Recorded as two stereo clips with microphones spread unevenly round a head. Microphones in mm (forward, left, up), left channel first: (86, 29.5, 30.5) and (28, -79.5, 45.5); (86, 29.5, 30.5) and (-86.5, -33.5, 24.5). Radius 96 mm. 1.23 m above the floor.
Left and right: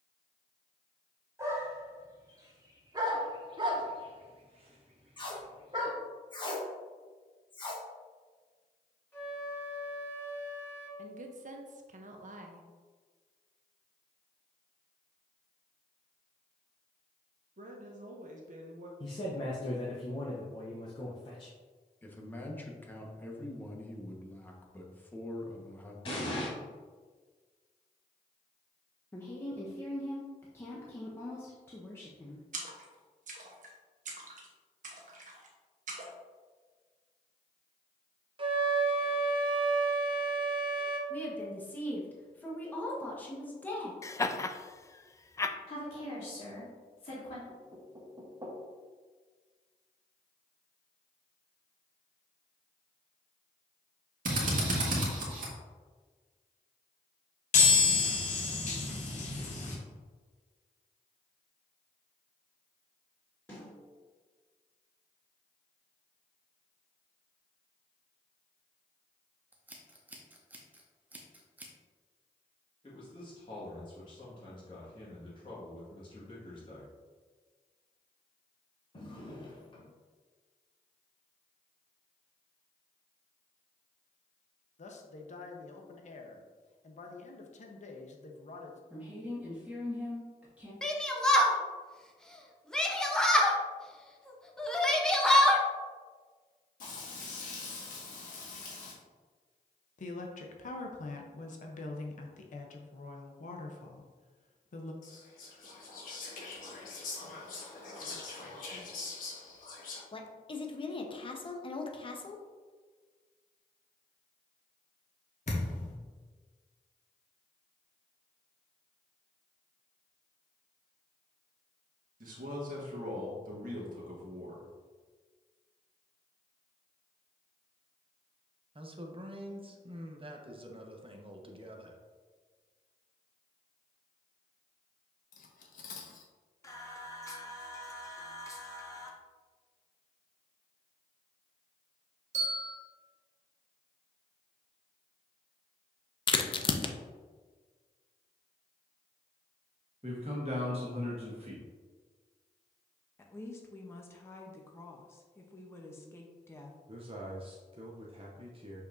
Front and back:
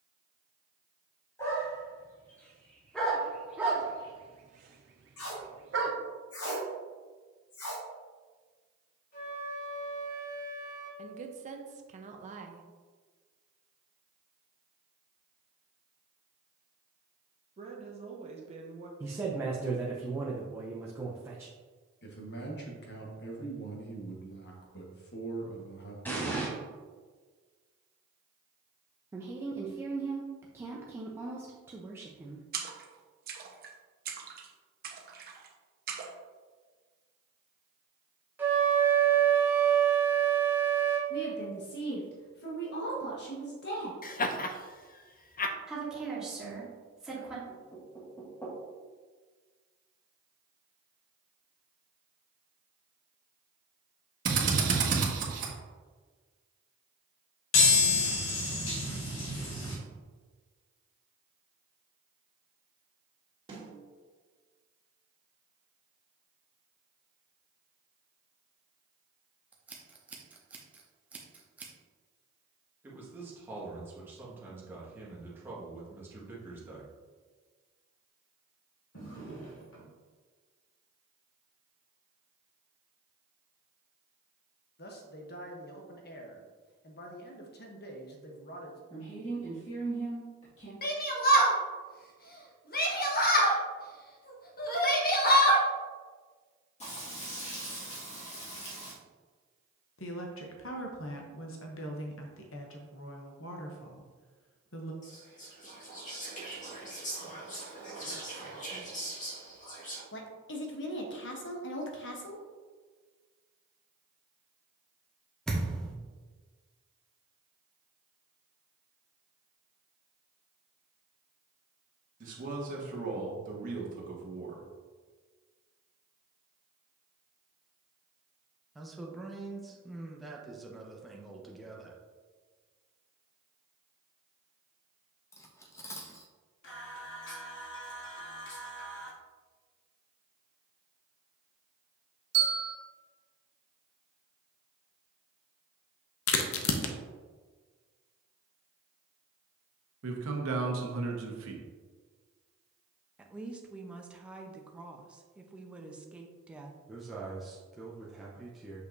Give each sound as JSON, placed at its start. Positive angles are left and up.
{"t": 1.4, "sound": "a dog barking", "azimuth_deg": -55, "distance_m": 2.5}
{"t": 5.2, "sound": "tape being pulled", "azimuth_deg": 10, "distance_m": 1.6}
{"t": 9.1, "sound": "a flute", "azimuth_deg": -10, "distance_m": 2.5}
{"t": 11.0, "sound": "a woman speaking", "azimuth_deg": -115, "distance_m": 0.8}
{"t": 17.6, "sound": "a woman speaking", "azimuth_deg": -105, "distance_m": 0.9}
{"t": 19.0, "sound": "a man speaking", "azimuth_deg": 125, "distance_m": 0.7}
{"t": 22.0, "sound": "a man speaking", "azimuth_deg": -15, "distance_m": 1.4}
{"t": 26.1, "sound": "an explosion", "azimuth_deg": 85, "distance_m": 1.2}
{"t": 29.1, "sound": "a woman speaking", "azimuth_deg": 125, "distance_m": 0.7}
{"t": 32.5, "sound": "a splash", "azimuth_deg": -130, "distance_m": 1.1}
{"t": 38.4, "sound": "a flute", "azimuth_deg": -80, "distance_m": 0.8}
{"t": 41.1, "sound": "a woman speaking", "azimuth_deg": -15, "distance_m": 1.5}
{"t": 44.0, "sound": "laughter", "azimuth_deg": 15, "distance_m": 0.6}
{"t": 45.7, "sound": "a woman speaking", "azimuth_deg": 115, "distance_m": 2.5}
{"t": 47.5, "sound": "knocking", "azimuth_deg": -60, "distance_m": 1.3}
{"t": 54.2, "sound": "a drill", "azimuth_deg": -115, "distance_m": 1.7}
{"t": 57.5, "sound": "a chime", "azimuth_deg": 40, "distance_m": 1.5}
{"t": 63.5, "sound": "a snare drum", "azimuth_deg": 140, "distance_m": 2.5}
{"t": 69.5, "sound": "scissors", "azimuth_deg": -80, "distance_m": 0.6}
{"t": 72.8, "sound": "a man speaking", "azimuth_deg": 120, "distance_m": 1.6}
{"t": 78.9, "sound": "a drawer", "azimuth_deg": 15, "distance_m": 1.6}
{"t": 84.8, "sound": "a man speaking", "azimuth_deg": 55, "distance_m": 1.0}
{"t": 88.9, "sound": "a woman speaking", "azimuth_deg": -35, "distance_m": 1.9}
{"t": 90.8, "sound": "a shout", "azimuth_deg": -20, "distance_m": 1.3}
{"t": 96.8, "sound": "frying", "azimuth_deg": 75, "distance_m": 2.0}
{"t": 100.0, "sound": "a woman speaking", "azimuth_deg": 40, "distance_m": 0.8}
{"t": 105.0, "sound": "whispering", "azimuth_deg": 70, "distance_m": 2.0}
{"t": 110.1, "sound": "a woman speaking", "azimuth_deg": 25, "distance_m": 1.0}
{"t": 115.5, "sound": "a thud", "azimuth_deg": 105, "distance_m": 0.9}
{"t": 122.2, "sound": "a man speaking", "azimuth_deg": -110, "distance_m": 1.6}
{"t": 128.8, "sound": "a man speaking", "azimuth_deg": -70, "distance_m": 0.9}
{"t": 135.3, "sound": "cutlery clinking", "azimuth_deg": 90, "distance_m": 0.6}
{"t": 136.6, "sound": "singing", "azimuth_deg": -5, "distance_m": 1.2}
{"t": 142.3, "sound": "a bell", "azimuth_deg": -145, "distance_m": 1.2}
{"t": 146.3, "sound": "a crack", "azimuth_deg": 10, "distance_m": 0.6}
{"t": 150.0, "sound": "a man speaking", "azimuth_deg": -175, "distance_m": 1.2}
{"t": 153.2, "sound": "a woman speaking", "azimuth_deg": 120, "distance_m": 0.7}
{"t": 156.9, "sound": "a man speaking", "azimuth_deg": -70, "distance_m": 0.8}